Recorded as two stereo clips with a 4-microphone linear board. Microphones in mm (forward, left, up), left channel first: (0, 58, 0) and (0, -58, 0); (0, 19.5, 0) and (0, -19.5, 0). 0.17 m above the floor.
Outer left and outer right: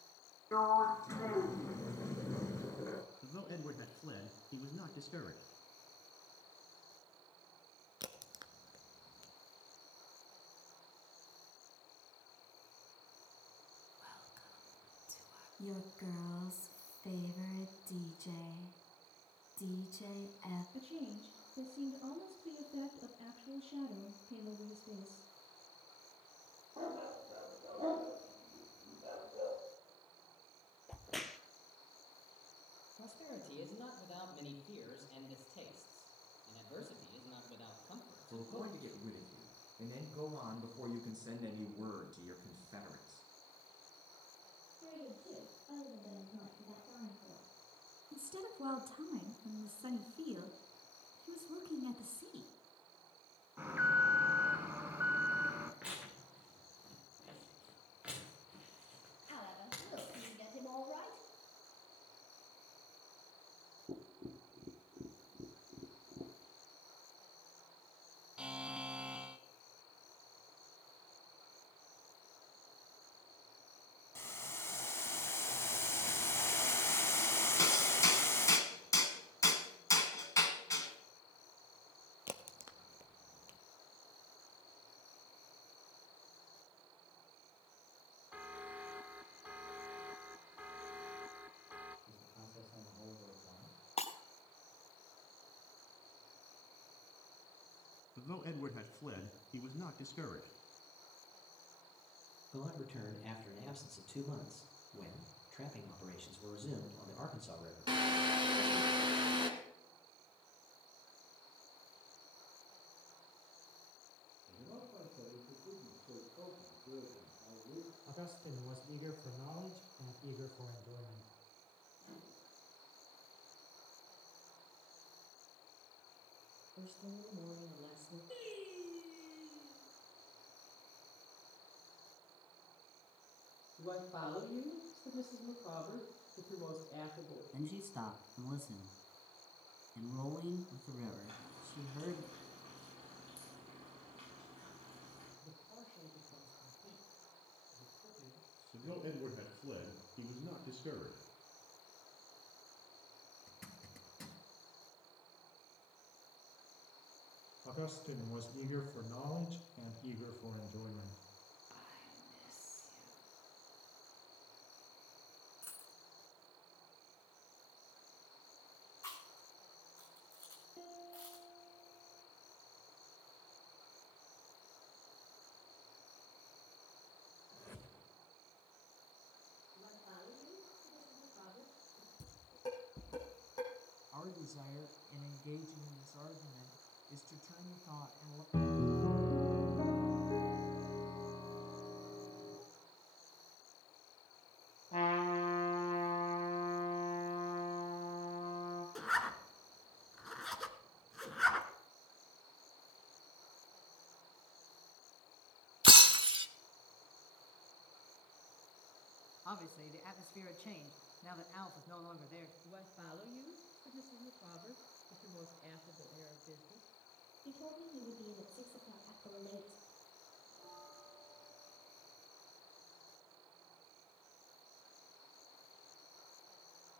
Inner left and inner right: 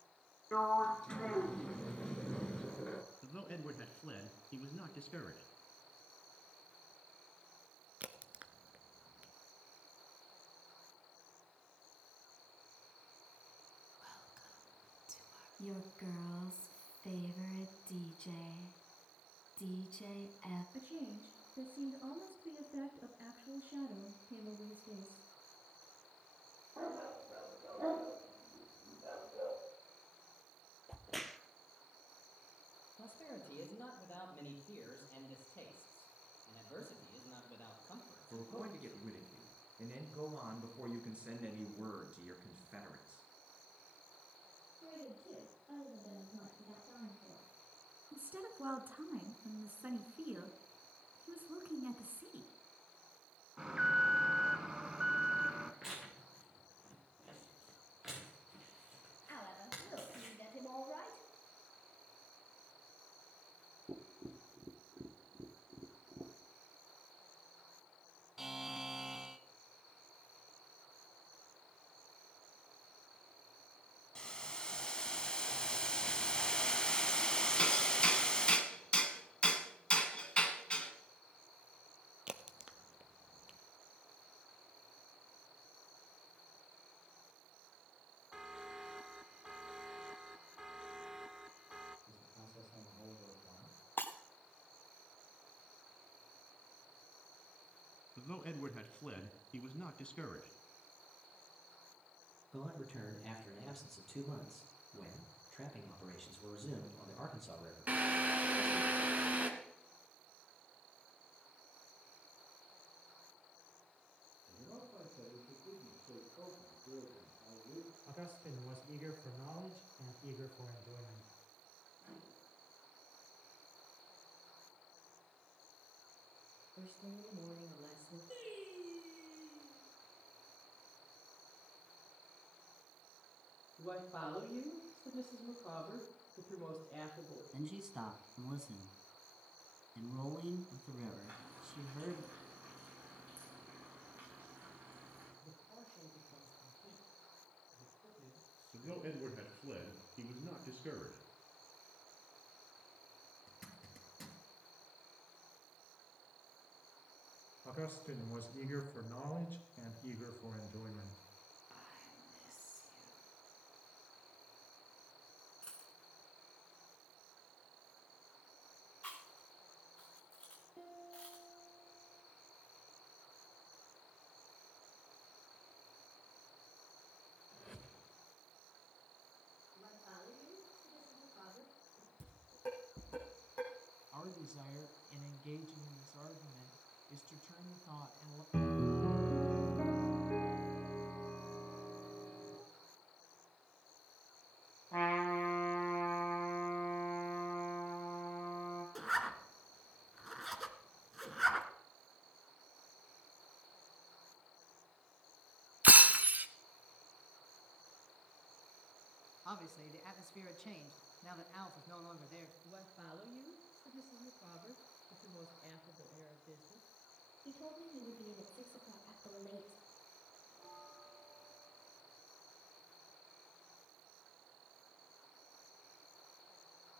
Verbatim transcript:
Though Edward had fled, he was not discouraged. Your girl's favorite D J, D J F. A change that seemed almost the effect of actual shadow came over his face. Prosperity is not without many fears and distastes, and adversity is not without comfort. We're going to get rid of you, and then go on before you can send any word to your confederates. Too, other than as much as that time for. Instead of wild time in the sunny field, he was looking at the sea. However, we'll see that him all right. Though Edward had fled, he was not discouraged. Gaunt returned after an absence of two months, when trapping operations were resumed on the Arkansas River. Augustine was eager for knowledge and eager for enjoyment. First thing in the morning, a lesson. Do I follow you? said Missus McCawber, with her most affable. Then she stopped and listened, and rolling with the river, she heard the partial becomes complete. The crooked. So though Edward had fled, he was not discouraged. Augustine was eager for knowledge and eager for enjoyment. I miss you. Our desire in engaging in this argument is to turn the thought and look. Obviously, the atmosphere had changed now that Alf was no longer there. Do I follow you? said Missus McCawber, with the most affable air of business. He told me he would be in at six o'clock at the late.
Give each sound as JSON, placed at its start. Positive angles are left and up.
{"t": 0.5, "sound": "a sliding door", "side_deg": 25, "distance_m": 1.2}
{"t": 3.2, "sound": "a man speaking", "side_deg": 30, "distance_m": 1.5}
{"t": 8.0, "sound": "a crack", "side_deg": -40, "distance_m": 0.7}
{"t": 14.0, "sound": "whispering", "side_deg": -15, "distance_m": 2.0}
{"t": 15.6, "sound": "a woman speaking", "side_deg": 25, "distance_m": 1.7}
{"t": 20.7, "sound": "a woman speaking", "side_deg": -60, "distance_m": 2.5}
{"t": 26.8, "sound": "a dog barking", "side_deg": -50, "distance_m": 5.0}
{"t": 30.9, "sound": "a crack", "side_deg": 0, "distance_m": 1.0}
{"t": 33.0, "sound": "a man speaking", "side_deg": 60, "distance_m": 4.0}
{"t": 38.3, "sound": "a man speaking", "side_deg": -35, "distance_m": 3.0}
{"t": 44.8, "sound": "a woman speaking", "side_deg": -15, "distance_m": 6.0}
{"t": 48.1, "sound": "a woman speaking", "side_deg": -50, "distance_m": 1.7}
{"t": 53.6, "sound": "an alarm", "side_deg": -20, "distance_m": 1.4}
{"t": 55.8, "sound": "tearing paper", "side_deg": -10, "distance_m": 6.5}
{"t": 59.3, "sound": "a woman speaking", "side_deg": 65, "distance_m": 3.5}
{"t": 63.9, "sound": "tapping", "side_deg": -65, "distance_m": 1.5}
{"t": 68.4, "sound": "a buzzer", "side_deg": -10, "distance_m": 0.7}
{"t": 74.2, "sound": "boiling", "side_deg": 20, "distance_m": 0.9}
{"t": 77.6, "sound": "hammering", "side_deg": 30, "distance_m": 1.6}
{"t": 82.3, "sound": "a crack", "side_deg": -20, "distance_m": 0.8}
{"t": 88.3, "sound": "a buzzer", "side_deg": -15, "distance_m": 0.7}
{"t": 92.1, "sound": "a man speaking", "side_deg": -10, "distance_m": 7.0}
{"t": 94.0, "sound": "breaking glass", "side_deg": 70, "distance_m": 1.7}
{"t": 98.2, "sound": "a man speaking", "side_deg": 30, "distance_m": 1.4}
{"t": 102.5, "sound": "a man speaking", "side_deg": 5, "distance_m": 5.0}
{"t": 107.9, "sound": "a drill", "side_deg": -45, "distance_m": 2.5}
{"t": 114.5, "sound": "a man speaking", "side_deg": -35, "distance_m": 5.5}
{"t": 118.1, "sound": "a man speaking", "side_deg": -50, "distance_m": 3.5}
{"t": 122.0, "sound": "a microwave", "side_deg": -55, "distance_m": 9.5}
{"t": 126.8, "sound": "a woman speaking", "side_deg": -50, "distance_m": 3.5}
{"t": 128.3, "sound": "singing", "side_deg": 5, "distance_m": 9.0}
{"t": 133.8, "sound": "a woman speaking", "side_deg": 30, "distance_m": 5.5}
{"t": 137.5, "sound": "a man speaking", "side_deg": -20, "distance_m": 1.2}
{"t": 141.2, "sound": "frying", "side_deg": -60, "distance_m": 8.0}
{"t": 145.4, "sound": "a man speaking", "side_deg": 0, "distance_m": 6.5}
{"t": 148.7, "sound": "a man speaking", "side_deg": -45, "distance_m": 3.0}
{"t": 153.5, "sound": "a zipper", "side_deg": 5, "distance_m": 2.5}
{"t": 157.7, "sound": "a man speaking", "side_deg": 60, "distance_m": 3.0}
{"t": 161.7, "sound": "whispering", "side_deg": -10, "distance_m": 4.5}
{"t": 165.6, "sound": "a dropped coin", "side_deg": 20, "distance_m": 0.7}
{"t": 169.0, "sound": "chewing", "side_deg": 25, "distance_m": 3.5}
{"t": 170.8, "sound": "a piano", "side_deg": -5, "distance_m": 3.5}
{"t": 177.5, "sound": "a whoosh", "side_deg": 20, "distance_m": 2.5}
{"t": 179.8, "sound": "a woman speaking", "side_deg": -65, "distance_m": 8.0}
{"t": 182.2, "sound": "dishes clattering", "side_deg": 35, "distance_m": 6.0}
{"t": 184.1, "sound": "a woman speaking", "side_deg": -25, "distance_m": 1.4}
{"t": 188.5, "sound": "a piano", "side_deg": 35, "distance_m": 3.0}
{"t": 194.9, "sound": "a trumpet", "side_deg": 80, "distance_m": 4.0}
{"t": 198.9, "sound": "a zipper", "side_deg": 5, "distance_m": 1.5}
{"t": 205.8, "sound": "breaking glass", "side_deg": -50, "distance_m": 0.6}
{"t": 209.4, "sound": "a man speaking", "side_deg": 15, "distance_m": 1.4}
{"t": 212.6, "sound": "a woman speaking", "side_deg": -10, "distance_m": 2.5}
{"t": 217.4, "sound": "a woman speaking", "side_deg": 45, "distance_m": 5.0}
{"t": 220.5, "sound": "a bell", "side_deg": -40, "distance_m": 5.5}